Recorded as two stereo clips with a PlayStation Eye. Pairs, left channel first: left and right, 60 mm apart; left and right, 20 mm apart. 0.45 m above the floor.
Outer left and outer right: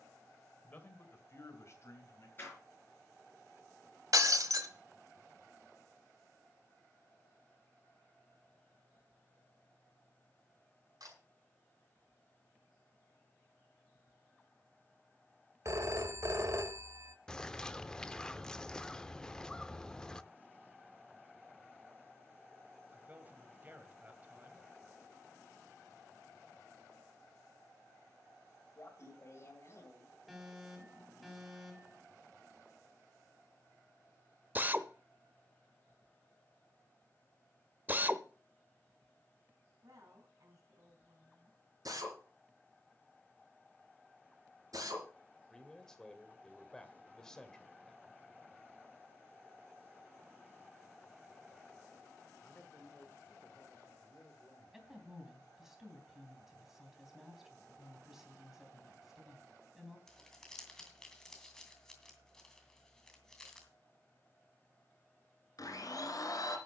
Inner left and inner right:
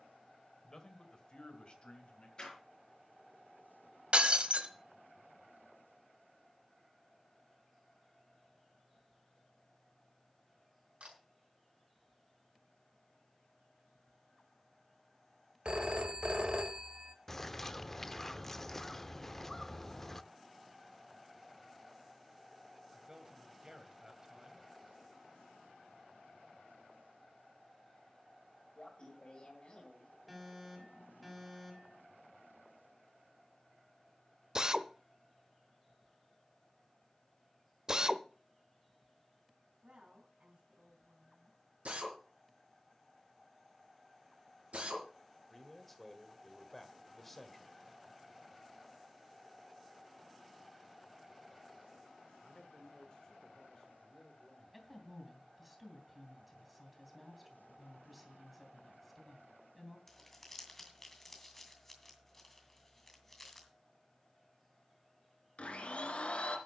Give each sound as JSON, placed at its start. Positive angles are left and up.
{"t": 0.6, "sound": "a man speaking", "side_deg": 25, "distance_m": 1.8}
{"t": 2.4, "sound": "a door slam", "side_deg": 35, "distance_m": 6.0}
{"t": 4.1, "sound": "breaking glass", "side_deg": -70, "distance_m": 1.2}
{"t": 11.0, "sound": "a camera shutter", "side_deg": -75, "distance_m": 5.0}
{"t": 15.7, "sound": "a phone ringing", "side_deg": -60, "distance_m": 0.9}
{"t": 17.3, "sound": "a bird", "side_deg": 10, "distance_m": 0.5}
{"t": 22.9, "sound": "a man speaking", "side_deg": -30, "distance_m": 1.9}
{"t": 28.8, "sound": "laughter", "side_deg": 50, "distance_m": 2.0}
{"t": 30.3, "sound": "an alarm", "side_deg": -5, "distance_m": 3.0}
{"t": 34.5, "sound": "a drill", "side_deg": -30, "distance_m": 0.6}
{"t": 39.8, "sound": "a woman speaking", "side_deg": -75, "distance_m": 4.0}
{"t": 41.9, "sound": "a drill", "side_deg": -80, "distance_m": 4.0}
{"t": 45.5, "sound": "a man speaking", "side_deg": 10, "distance_m": 1.6}
{"t": 52.4, "sound": "a man speaking", "side_deg": 35, "distance_m": 1.7}
{"t": 54.7, "sound": "a woman speaking", "side_deg": -5, "distance_m": 2.5}
{"t": 60.1, "sound": "crumpling", "side_deg": 10, "distance_m": 2.5}
{"t": 65.6, "sound": "a blender", "side_deg": 75, "distance_m": 1.8}